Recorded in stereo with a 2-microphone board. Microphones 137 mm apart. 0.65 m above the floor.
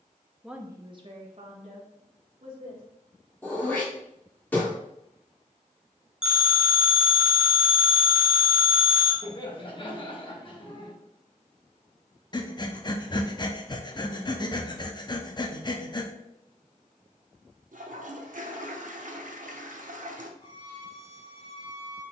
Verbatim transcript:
One he was very fond of was this.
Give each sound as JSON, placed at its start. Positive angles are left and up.
{"t": 0.4, "sound": "a woman speaking", "side_deg": 0, "distance_m": 0.6}
{"t": 3.4, "sound": "throat clearing", "side_deg": 10, "distance_m": 1.7}
{"t": 6.2, "sound": "a phone ringing", "side_deg": -5, "distance_m": 1.4}
{"t": 9.2, "sound": "laughter", "side_deg": 35, "distance_m": 1.1}
{"t": 12.3, "sound": "breathing", "side_deg": 30, "distance_m": 0.5}
{"t": 17.7, "sound": "a toilet flushing", "side_deg": -70, "distance_m": 0.6}
{"t": 20.4, "sound": "a violin", "side_deg": 45, "distance_m": 2.5}